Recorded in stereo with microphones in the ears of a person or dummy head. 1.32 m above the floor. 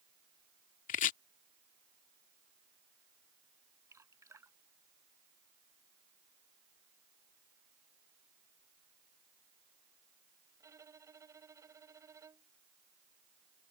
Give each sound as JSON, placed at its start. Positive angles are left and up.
{"t": 0.9, "sound": "chopping", "side_deg": 45}
{"t": 3.9, "sound": "dripping", "side_deg": -15}
{"t": 10.6, "sound": "a violin", "side_deg": -20}